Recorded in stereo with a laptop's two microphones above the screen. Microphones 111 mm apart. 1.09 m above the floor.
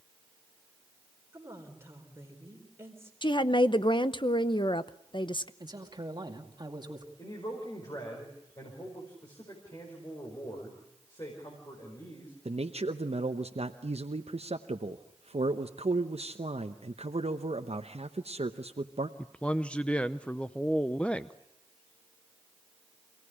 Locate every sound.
1.3 s a woman speaking: 25° right (ahead or behind), 4 m
3.2 s a woman speaking: 45° left (ahead or behind), 0.7 m
5.6 s a man speaking: 40° right (ahead or behind), 2.5 m
7.2 s a man speaking: 40° left (ahead or behind), 5 m
12.4 s a man speaking: 70° right (ahead or behind), 0.9 m
19.2 s a man speaking: 10° left (ahead or behind), 0.7 m